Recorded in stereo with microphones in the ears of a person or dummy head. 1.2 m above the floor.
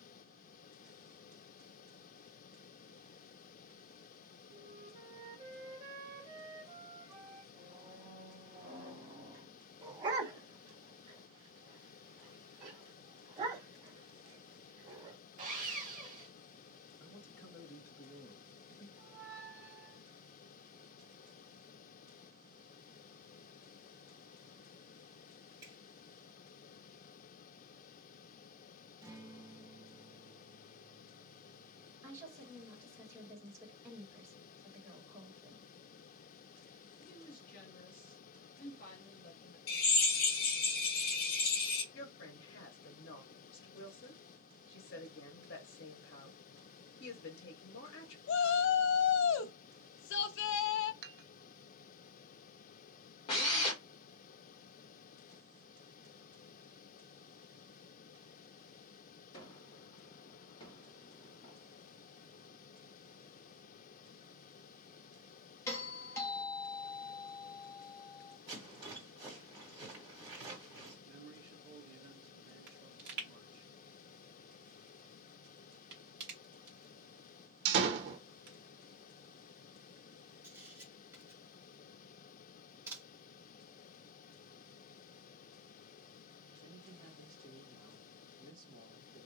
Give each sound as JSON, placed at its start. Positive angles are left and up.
{"t": 4.5, "sound": "a flute", "side_deg": -35, "distance_m": 1.0}
{"t": 7.5, "sound": "a squeak", "side_deg": -15, "distance_m": 2.5}
{"t": 9.8, "sound": "a dog barking", "side_deg": -35, "distance_m": 1.4}
{"t": 15.4, "sound": "sawing", "side_deg": -40, "distance_m": 1.4}
{"t": 17.0, "sound": "a man speaking", "side_deg": 15, "distance_m": 0.6}
{"t": 19.0, "sound": "a squeak", "side_deg": -20, "distance_m": 0.7}
{"t": 25.6, "sound": "a finger snap", "side_deg": -25, "distance_m": 2.0}
{"t": 29.0, "sound": "a guitar", "side_deg": -25, "distance_m": 1.4}
{"t": 32.0, "sound": "a woman speaking", "side_deg": -20, "distance_m": 2.0}
{"t": 37.0, "sound": "a woman speaking", "side_deg": 45, "distance_m": 1.2}
{"t": 39.7, "sound": "a drill", "side_deg": 50, "distance_m": 0.8}
{"t": 41.9, "sound": "a woman speaking", "side_deg": 55, "distance_m": 0.9}
{"t": 48.3, "sound": "a shout", "side_deg": 80, "distance_m": 0.6}
{"t": 51.0, "sound": "dishes clattering", "side_deg": -60, "distance_m": 0.8}
{"t": 53.3, "sound": "a drill", "side_deg": 30, "distance_m": 1.1}
{"t": 59.3, "sound": "a gunshot", "side_deg": 25, "distance_m": 1.7}
{"t": 65.7, "sound": "a doorbell", "side_deg": 20, "distance_m": 0.9}
{"t": 68.5, "sound": "a rattle", "side_deg": -30, "distance_m": 2.5}
{"t": 71.0, "sound": "a man speaking", "side_deg": -70, "distance_m": 1.2}
{"t": 72.7, "sound": "a pop", "side_deg": -55, "distance_m": 1.1}
{"t": 77.7, "sound": "a door slam", "side_deg": -65, "distance_m": 0.7}
{"t": 80.4, "sound": "a camera shutter", "side_deg": -15, "distance_m": 0.9}
{"t": 86.5, "sound": "a man speaking", "side_deg": -30, "distance_m": 2.5}